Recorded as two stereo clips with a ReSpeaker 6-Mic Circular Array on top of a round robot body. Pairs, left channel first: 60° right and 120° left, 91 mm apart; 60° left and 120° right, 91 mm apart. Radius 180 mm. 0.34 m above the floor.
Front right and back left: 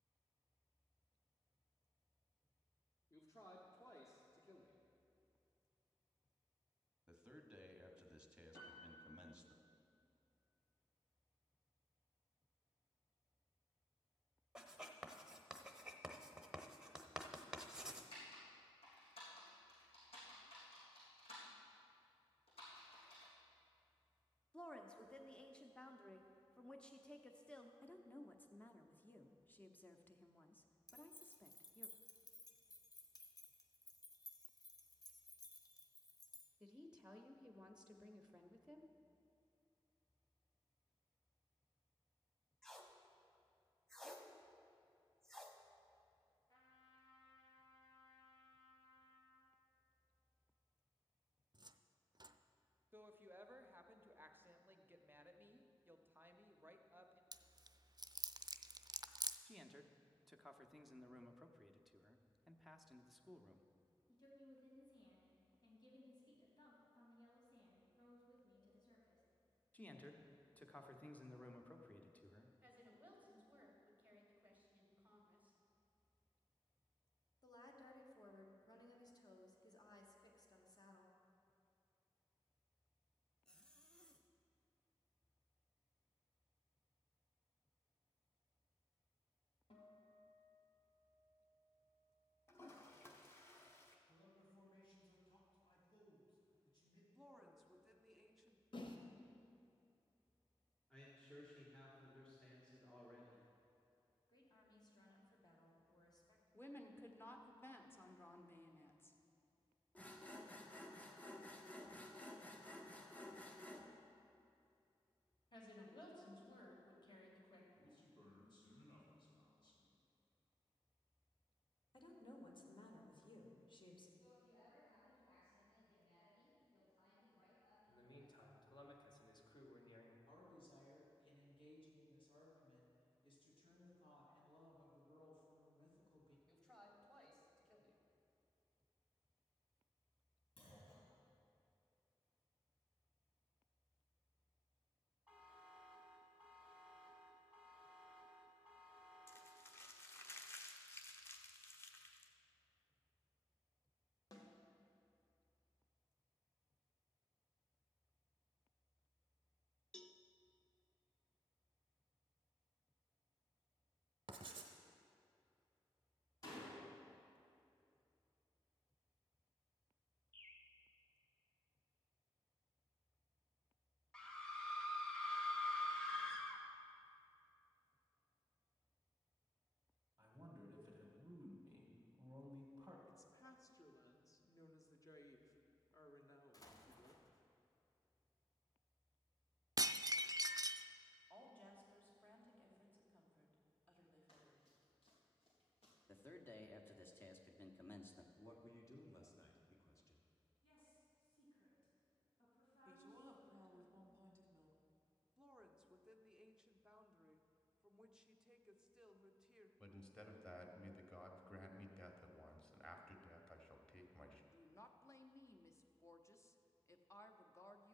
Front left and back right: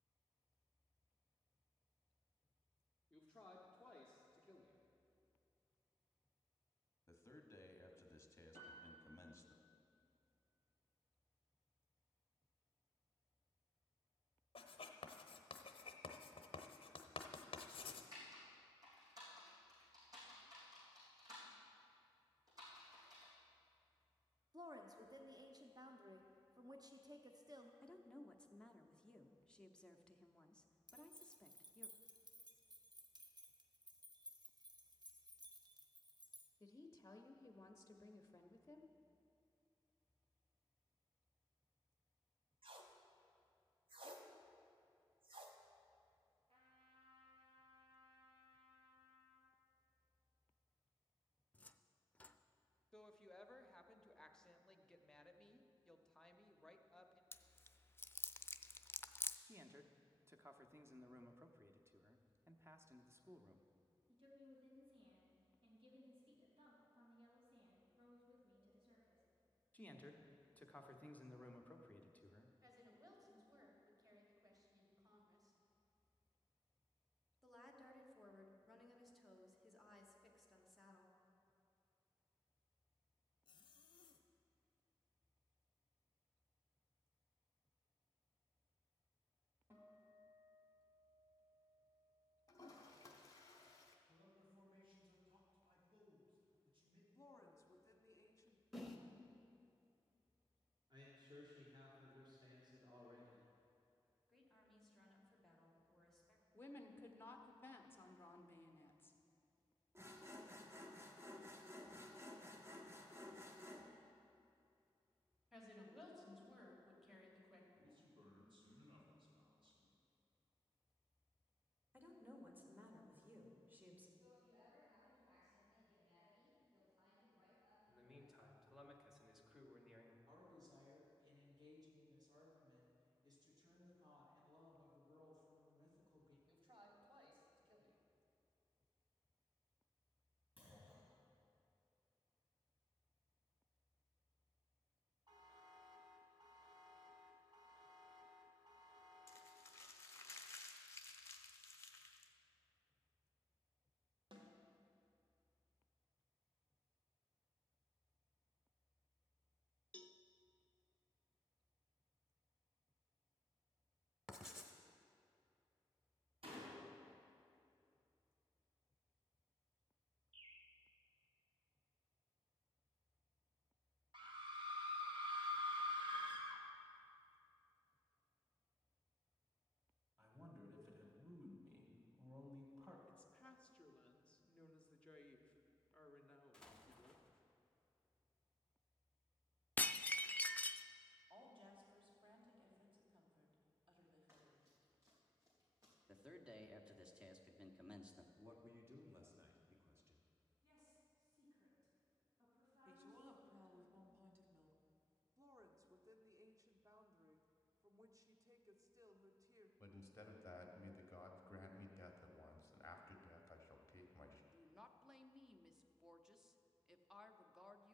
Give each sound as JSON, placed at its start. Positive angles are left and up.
{"t": 3.1, "sound": "a man speaking", "azimuth_deg": -15, "distance_m": 1.4}
{"t": 7.1, "sound": "a man speaking", "azimuth_deg": 55, "distance_m": 1.3}
{"t": 8.5, "sound": "a piano", "azimuth_deg": -120, "distance_m": 2.5}
{"t": 14.6, "sound": "writing", "azimuth_deg": 35, "distance_m": 0.8}
{"t": 18.1, "sound": "typing on a keyboard", "azimuth_deg": -70, "distance_m": 4.0}
{"t": 24.5, "sound": "a woman speaking", "azimuth_deg": -135, "distance_m": 1.0}
{"t": 27.8, "sound": "a woman speaking", "azimuth_deg": -10, "distance_m": 1.0}
{"t": 30.9, "sound": "keys jangling", "azimuth_deg": -100, "distance_m": 1.1}
{"t": 36.6, "sound": "a woman speaking", "azimuth_deg": 50, "distance_m": 1.0}
{"t": 42.6, "sound": "tape being pulled", "azimuth_deg": -145, "distance_m": 0.7}
{"t": 46.5, "sound": "a trumpet", "azimuth_deg": -115, "distance_m": 1.9}
{"t": 51.5, "sound": "a cupboard door", "azimuth_deg": 130, "distance_m": 0.6}
{"t": 52.9, "sound": "a woman speaking", "azimuth_deg": 130, "distance_m": 1.0}
{"t": 57.3, "sound": "chewing", "azimuth_deg": 115, "distance_m": 0.6}
{"t": 59.5, "sound": "a man speaking", "azimuth_deg": -150, "distance_m": 1.0}
{"t": 64.1, "sound": "a woman speaking", "azimuth_deg": -100, "distance_m": 3.5}
{"t": 69.7, "sound": "a man speaking", "azimuth_deg": 0, "distance_m": 1.2}
{"t": 72.6, "sound": "a woman speaking", "azimuth_deg": -170, "distance_m": 2.5}
{"t": 77.4, "sound": "a woman speaking", "azimuth_deg": -30, "distance_m": 1.8}
{"t": 83.5, "sound": "a zipper", "azimuth_deg": 20, "distance_m": 0.5}
{"t": 89.7, "sound": "a guitar", "azimuth_deg": -55, "distance_m": 2.0}
{"t": 92.5, "sound": "a toilet flushing", "azimuth_deg": 5, "distance_m": 0.9}
{"t": 94.1, "sound": "a man speaking", "azimuth_deg": -100, "distance_m": 4.0}
{"t": 97.2, "sound": "a woman speaking", "azimuth_deg": 35, "distance_m": 1.6}
{"t": 98.7, "sound": "a whoosh", "azimuth_deg": -30, "distance_m": 1.0}
{"t": 100.9, "sound": "a man speaking", "azimuth_deg": -135, "distance_m": 2.0}
{"t": 104.3, "sound": "a woman speaking", "azimuth_deg": -30, "distance_m": 2.5}
{"t": 106.5, "sound": "a woman speaking", "azimuth_deg": 0, "distance_m": 1.4}
{"t": 110.0, "sound": "sawing", "azimuth_deg": -115, "distance_m": 1.6}
{"t": 115.5, "sound": "a woman speaking", "azimuth_deg": -30, "distance_m": 3.0}
{"t": 117.7, "sound": "a man speaking", "azimuth_deg": -95, "distance_m": 3.5}
{"t": 121.9, "sound": "a woman speaking", "azimuth_deg": -50, "distance_m": 1.9}
{"t": 124.2, "sound": "a woman speaking", "azimuth_deg": -80, "distance_m": 5.0}
{"t": 127.9, "sound": "a man speaking", "azimuth_deg": -35, "distance_m": 1.9}
{"t": 130.3, "sound": "a woman speaking", "azimuth_deg": -75, "distance_m": 3.5}
{"t": 136.5, "sound": "a man speaking", "azimuth_deg": -145, "distance_m": 2.5}
{"t": 140.6, "sound": "a clunk", "azimuth_deg": -50, "distance_m": 5.0}
{"t": 145.3, "sound": "a buzzer", "azimuth_deg": -160, "distance_m": 1.8}
{"t": 149.3, "sound": "crumpling", "azimuth_deg": 0, "distance_m": 1.2}
{"t": 154.3, "sound": "a snare drum", "azimuth_deg": -105, "distance_m": 1.9}
{"t": 159.9, "sound": "a cowbell", "azimuth_deg": 5, "distance_m": 0.9}
{"t": 164.3, "sound": "writing", "azimuth_deg": 155, "distance_m": 0.7}
{"t": 166.4, "sound": "a door slam", "azimuth_deg": -105, "distance_m": 4.0}
{"t": 170.3, "sound": "a bird", "azimuth_deg": -130, "distance_m": 0.9}
{"t": 174.1, "sound": "a scream", "azimuth_deg": -140, "distance_m": 2.0}
{"t": 180.2, "sound": "a man speaking", "azimuth_deg": -175, "distance_m": 1.8}
{"t": 183.1, "sound": "a woman speaking", "azimuth_deg": -15, "distance_m": 1.3}
{"t": 186.5, "sound": "an explosion", "azimuth_deg": -20, "distance_m": 1.2}
{"t": 189.8, "sound": "dishes clattering", "azimuth_deg": 120, "distance_m": 0.5}
{"t": 191.3, "sound": "a woman speaking", "azimuth_deg": -130, "distance_m": 2.5}
{"t": 194.3, "sound": "running footsteps", "azimuth_deg": -60, "distance_m": 4.5}
{"t": 196.1, "sound": "a man speaking", "azimuth_deg": -60, "distance_m": 1.3}
{"t": 198.3, "sound": "a man speaking", "azimuth_deg": -80, "distance_m": 1.7}
{"t": 200.6, "sound": "a woman speaking", "azimuth_deg": -70, "distance_m": 4.0}
{"t": 202.8, "sound": "a woman speaking", "azimuth_deg": 175, "distance_m": 1.9}
{"t": 205.4, "sound": "a woman speaking", "azimuth_deg": -160, "distance_m": 1.2}
{"t": 209.8, "sound": "a man speaking", "azimuth_deg": 20, "distance_m": 1.6}
{"t": 214.5, "sound": "a woman speaking", "azimuth_deg": -40, "distance_m": 1.0}